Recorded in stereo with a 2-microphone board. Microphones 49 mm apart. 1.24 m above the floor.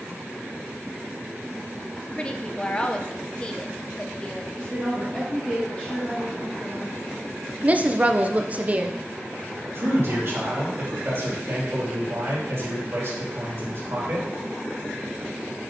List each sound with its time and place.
2.2 s a woman speaking: 20° left (ahead or behind), 0.7 m
4.6 s a woman speaking: 25° left (ahead or behind), 1.3 m
7.6 s a woman speaking: 30° right (ahead or behind), 0.5 m
9.8 s a man speaking: 60° right (ahead or behind), 2.5 m